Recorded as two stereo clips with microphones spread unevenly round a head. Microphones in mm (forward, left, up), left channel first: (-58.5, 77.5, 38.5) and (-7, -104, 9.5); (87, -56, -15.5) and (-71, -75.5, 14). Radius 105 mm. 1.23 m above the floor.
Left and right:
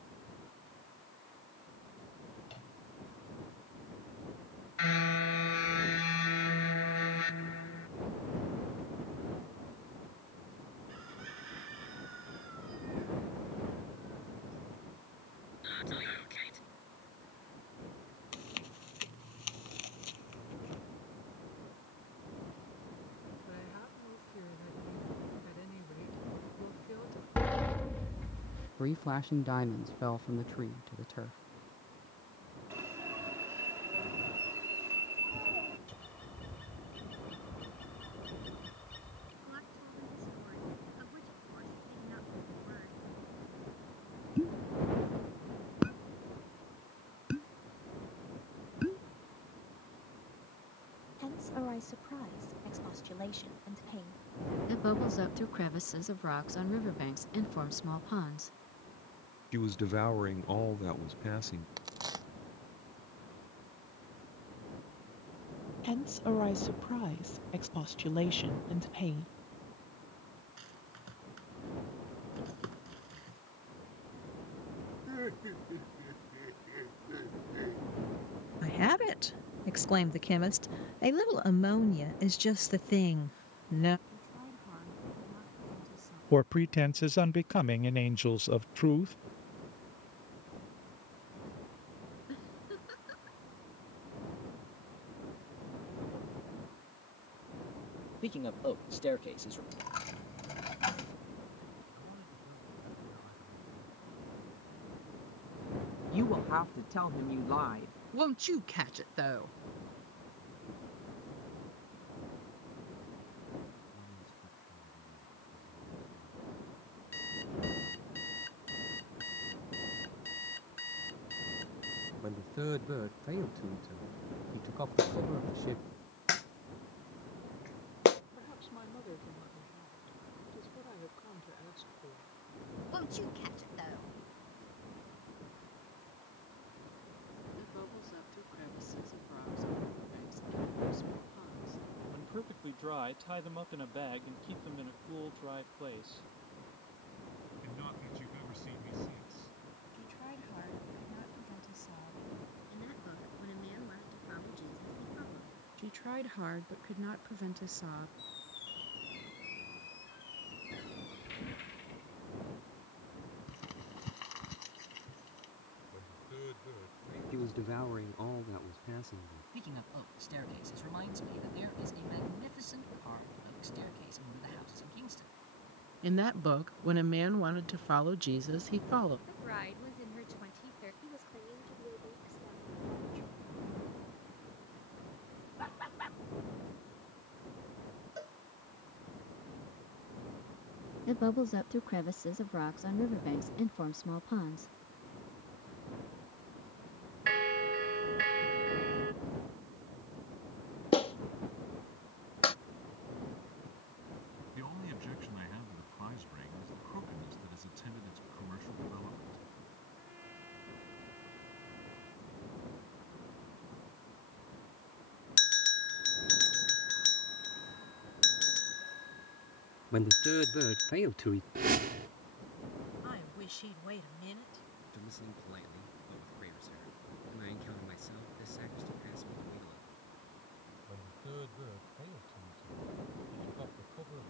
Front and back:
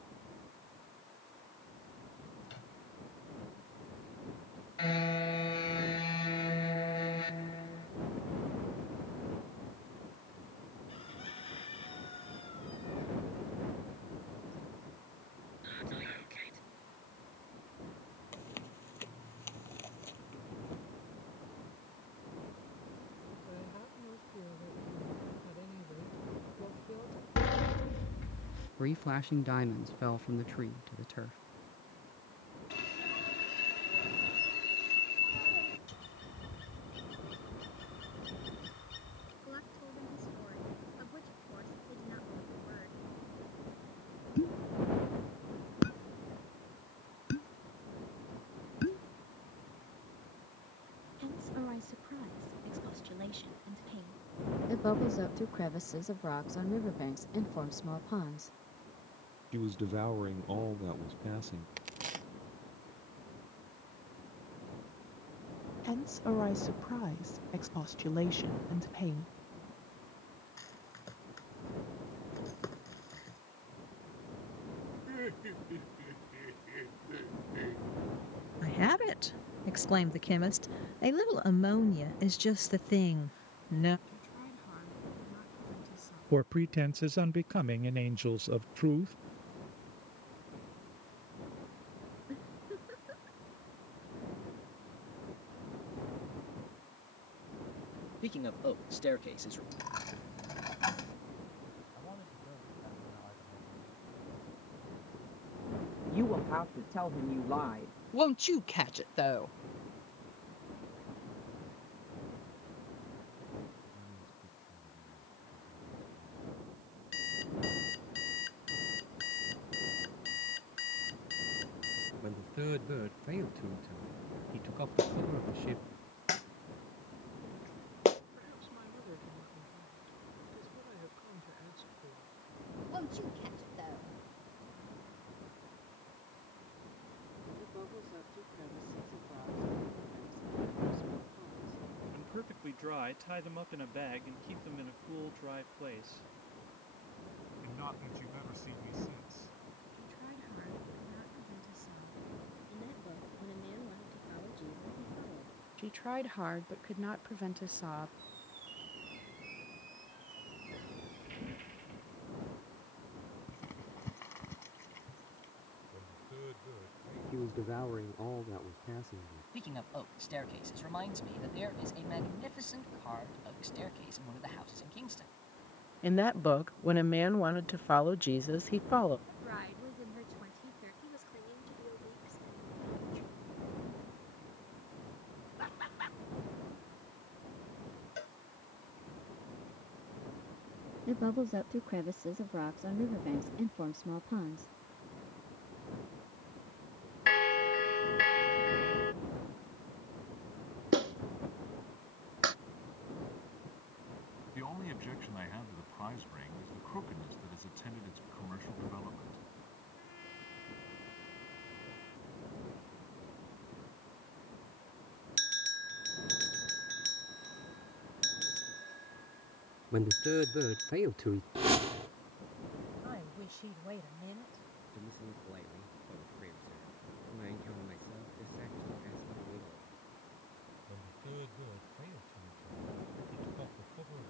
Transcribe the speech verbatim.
Three flashing diamonds fell from the tree to the turf. Gluck told them his story, of which, of course, they did not believe a word. Hence arise surprise, expostulation, and pain. It bubbles up through crevices of rocks on riverbanks and forms small ponds. She was devouring all that was passing. Hence arise surprise, expostulation, and pain. I have it, exclaimed the chemist. A little ammonia is just the thing. No. For pretense is unbecoming in angels of truth. Speaking of oak staircases. You will have to tell him you lied. Won't you catch it, though? When the third bird failed to return, he took off the cover of the ship. Perhaps my mother can let me have it. It is what I have come to ask for. Won't you catch it, though? It bubbles up through crevices of rocks and riverbanks and forms small ponds. When perfectly dry, tie them up in a bag and keep them in a cool, dry place. And not that you've ever seen me since. He tried hard, but did not begin to sob. In that book, when a man wanted to follow Jesus, he followed. She tried hard, but could not prevent a sob. He was devouring all that was passing him. Speaking of oak staircases reminds me that there is a magnificent carved oak staircase in one of the houses in Kingston. In that book, when a man wanted to follow Jesus, he followed. The bride was in her twenty-fifth. He was clinging to the oak stem. It bubbles up through crevices of rocks on riverbanks and forms small ponds. The only objection I have to the prize ring is the crookedness that has attended its commercial development. When the third bird failed to eat. I wish he'd wait a minute. After listening politely, but with great reserve, when I encountered myself, this sacristy passed me the way to look. When the third bird failed to return, he took off the cover of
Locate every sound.
2.4 s a microwave: 45° left
4.8 s a car horn: 80° left
10.9 s a bird: 50° right
15.6 s whispering: 135° left
18.3 s chewing: 90° left
23.5 s a woman speaking: 75° left
27.4 s a sliding door: 25° left
28.8 s a man speaking: 30° left
32.7 s an alarm: 5° left
35.9 s a bird: 25° left
39.4 s a woman speaking: 60° right
44.4 s a pop: 10° left
51.2 s a woman speaking: straight behind
54.7 s a woman speaking: 80° left
59.5 s a man speaking: 130° left
61.8 s a crack: 135° right
65.8 s a woman speaking: 50° left
70.6 s a rattle: 65° right
75.1 s laughter: 145° right
78.6 s a woman speaking: 55° left
84.1 s a woman speaking: 5° left
86.3 s a man speaking: 150° left
92.3 s a giggle: 110° left
98.2 s a man speaking: 40° left
99.7 s a dropped coin: 75° left
102.0 s a man speaking: 55° right
106.1 s a woman speaking: 90° left
108.1 s a woman speaking: 45° right
113.9 s a man speaking: 140° left
117.1 s an alarm clock: 25° left
122.2 s a man speaking: 140° right
125.0 s a clap: 65° left
128.4 s a woman speaking: 170° left
132.9 s a woman speaking: 120° left
137.6 s a woman speaking: 115° left
142.1 s a man speaking: 135° right
147.6 s a man speaking: 100° right
149.9 s a woman speaking: 155° left
152.7 s a woman speaking: 75° left
155.8 s a woman speaking: 90° right
158.2 s a squeak: 135° left
163.5 s crumpling: 90° left
165.9 s a man speaking: 135° left
167.3 s a man speaking: 90° left
169.5 s a man speaking: 75° right
176.0 s a woman speaking: 70° right
179.3 s a woman speaking: 145° left
181.0 s a woman speaking: 15° left
185.6 s laughter: 25° left
188.2 s a cowbell: straight ahead
191.1 s a woman speaking: 130° left
197.3 s a bell: 25° right
200.9 s a clap: 170° left
204.6 s a man speaking: 70° right
209.9 s a trumpet: 10° left
215.4 s a bell: 130° left
219.9 s a man speaking: 135° left
221.6 s a whoosh: 120° right
223.0 s a woman speaking: 115° left
224.9 s a man speaking: 105° left
230.9 s a man speaking: 140° right